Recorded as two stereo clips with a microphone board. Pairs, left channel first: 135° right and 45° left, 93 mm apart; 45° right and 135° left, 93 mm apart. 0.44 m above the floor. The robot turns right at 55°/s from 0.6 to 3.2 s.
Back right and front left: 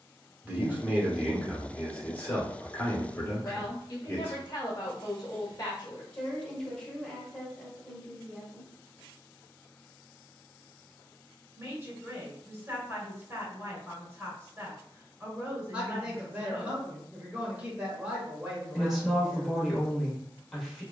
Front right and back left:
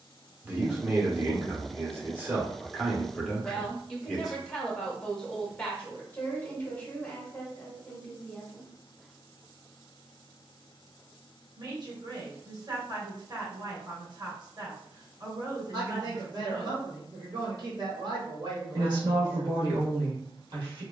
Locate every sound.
0.4 s a man speaking: 90° left, 1.0 m; by 4.4 s 130° right, 1.0 m
3.4 s a woman speaking: 120° right, 1.0 m
6.1 s a woman speaking: 65° right, 1.0 m
11.6 s a woman speaking: 105° left, 1.7 m
15.7 s a man speaking: 115° left, 1.4 m
18.7 s a woman speaking: 135° left, 1.3 m